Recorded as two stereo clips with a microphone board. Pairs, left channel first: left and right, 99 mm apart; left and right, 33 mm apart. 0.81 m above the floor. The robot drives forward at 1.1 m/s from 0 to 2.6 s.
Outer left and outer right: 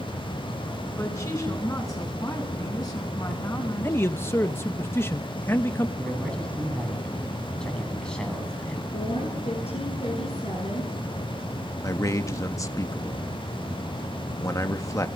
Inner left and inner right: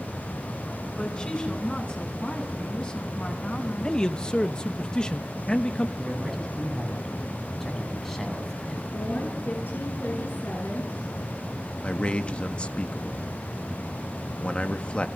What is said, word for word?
But she shall not so quietly use of my knowledge. Any absurd superstition can become reported in mode. Gigantic shells. fifteen thirty-seven. My rage is unspeakable. When I reflect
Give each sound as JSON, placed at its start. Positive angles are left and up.
{"t": 1.0, "sound": "a woman speaking", "side_deg": 30, "distance_m": 10.0}
{"t": 3.8, "sound": "a man speaking", "side_deg": 25, "distance_m": 1.0}
{"t": 6.0, "sound": "a man speaking", "side_deg": 10, "distance_m": 8.0}
{"t": 8.9, "sound": "a woman speaking", "side_deg": 75, "distance_m": 9.0}
{"t": 11.8, "sound": "a man speaking", "side_deg": 30, "distance_m": 1.3}